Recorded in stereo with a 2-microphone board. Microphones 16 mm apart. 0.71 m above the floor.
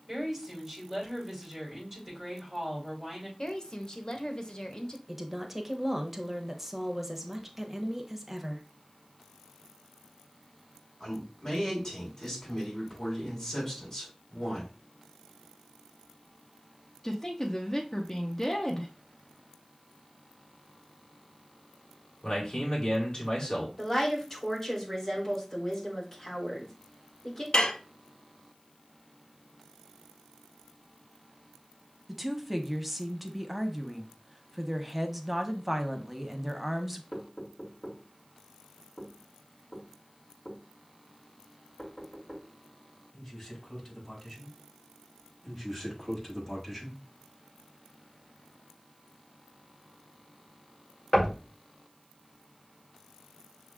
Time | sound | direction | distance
0.1 | a woman speaking | 15° right (ahead or behind) | 3 m
3.4 | a woman speaking | 50° left (ahead or behind) | 0.9 m
5.1 | a woman speaking | 10° right (ahead or behind) | 0.8 m
11.0 | a man speaking | 20° left (ahead or behind) | 3.5 m
17.0 | a woman speaking | 25° left (ahead or behind) | 0.7 m
22.2 | a man speaking | 45° left (ahead or behind) | 2.5 m
23.8 | a woman speaking | 20° left (ahead or behind) | 3.5 m
27.5 | dishes clattering | 55° left (ahead or behind) | 0.6 m
32.1 | a woman speaking | 5° right (ahead or behind) | 0.8 m
37.1 | knocking | 40° left (ahead or behind) | 2 m
43.1 | a man speaking | 20° left (ahead or behind) | 4 m
45.4 | a man speaking | 5° left (ahead or behind) | 4 m
51.1 | knocking | 20° left (ahead or behind) | 1.4 m